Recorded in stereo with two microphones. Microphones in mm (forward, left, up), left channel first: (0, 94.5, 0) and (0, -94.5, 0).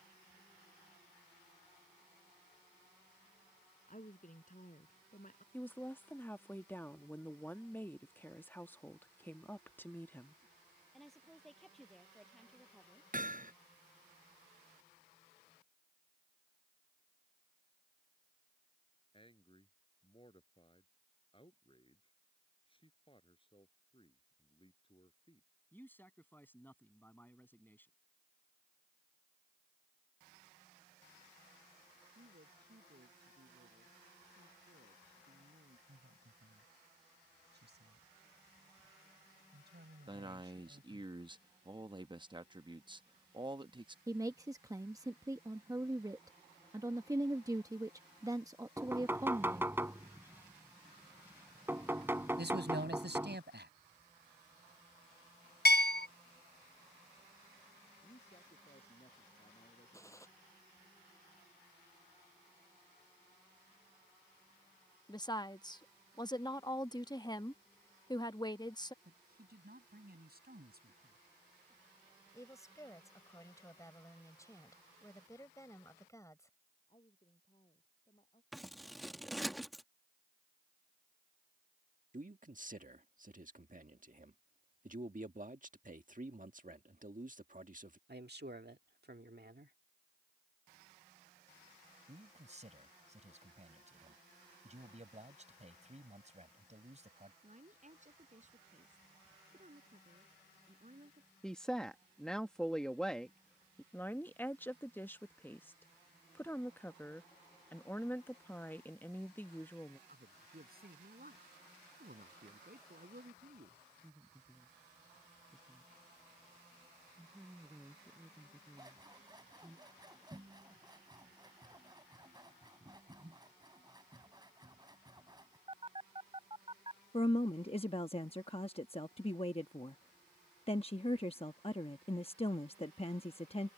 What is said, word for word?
I was getting tired, but my... He was less than halfway down when the one maid of Kara's household came up to meet him. And I suppose they kept you there for a time to recover? Angry, mortified, outraged, she fought herself free and leaped to her feet. You sacrifice nothing by my resignation. He was too big to be little, too good to be known. I got the thing, she said. Thine eyes, ears, all thy best attributes, all that takes... He makes his claim simply on Holy Writ, and on the feeling of duty which thence ought to weigh upon me. This was known as the Stamp Act. You sacrifice nothing by my resignation. Besides, was it not all due to him, who had waited so... But he did not bring any stones with him. Evil spirits, according to a Babylonian chant, were the bitter venom of the gods. I was getting tired, but my elf... Do you consider, said his companion to him, that you will be obliged to pay three months' rent and to lose the produce of... I am sure of it, from your manner. Do you consider, said his companion to him, that you will be obliged to pay three months' rent and to lose the produce... Line the edge of the dish with paste, put on the cover, and ornament the... He sat, now fully awake. Line the edge of the dish with paste, put on the cover, and ornament the pie in any of the usual... You have saved my life. You will not be ungrateful. I will repay you. I don't think you will. I'm turning away. She opens the door. For a moment, Isabel's answer caused itself to be waited for. Then she heard herself utter it in the stillness that Pansy's attention...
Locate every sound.
3.9 s a woman speaking: 45° left (ahead or behind)
5.5 s a woman speaking: 10° left (ahead or behind)
10.9 s a woman speaking: centre (ahead or behind)
13.1 s hammering: 45° right (ahead or behind)
19.1 s a man speaking: 30° left (ahead or behind)
25.7 s a man speaking: 10° left (ahead or behind)
32.1 s a woman speaking: 60° right (ahead or behind)
35.9 s a woman speaking: 65° right (ahead or behind)
40.1 s a man speaking: 25° right (ahead or behind)
44.1 s a woman speaking: 20° right (ahead or behind)
48.8 s knocking: 10° right (ahead or behind)
52.4 s a man speaking: 65° right (ahead or behind)
55.6 s a bell: 60° left (ahead or behind)
58.0 s a man speaking: 35° left (ahead or behind)
59.9 s a gunshot: 15° left (ahead or behind)
65.1 s a woman speaking: 20° left (ahead or behind)
69.0 s a woman speaking: 55° right (ahead or behind)
72.3 s a woman speaking: 15° left (ahead or behind)
76.9 s a woman speaking: 30° left (ahead or behind)
78.5 s scissors: centre (ahead or behind)
82.1 s a man speaking: 45° right (ahead or behind)
88.1 s a man speaking: 65° right (ahead or behind)
92.1 s a man speaking: 40° right (ahead or behind)
97.4 s a woman speaking: 40° right (ahead or behind)
101.4 s a woman speaking: 5° left (ahead or behind)
103.9 s a woman speaking: 10° left (ahead or behind)
110.1 s a man speaking: 55° right (ahead or behind)
114.0 s a woman speaking: 5° right (ahead or behind)
118.8 s scissors: 20° right (ahead or behind)
125.7 s a phone buzzing: 30° right (ahead or behind)
127.1 s a woman speaking: 30° left (ahead or behind)